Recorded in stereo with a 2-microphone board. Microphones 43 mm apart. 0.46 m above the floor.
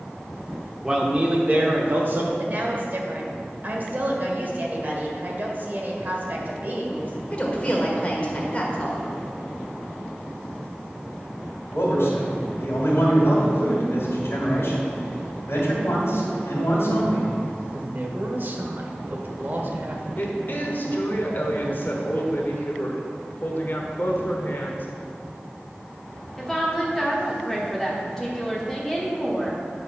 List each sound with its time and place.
0.8 s a man speaking: 15° right (ahead or behind), 0.7 m; by 2.3 s 55° right (ahead or behind), 1.1 m
2.4 s a woman speaking: 40° right (ahead or behind), 1.6 m
7.3 s a woman speaking: 30° left (ahead or behind), 1.6 m
11.7 s a man speaking: 70° left (ahead or behind), 2.5 m
17.7 s a man speaking: 45° right (ahead or behind), 1.3 m
20.2 s a woman speaking: 50° left (ahead or behind), 1.2 m
26.4 s a woman speaking: 10° left (ahead or behind), 1.3 m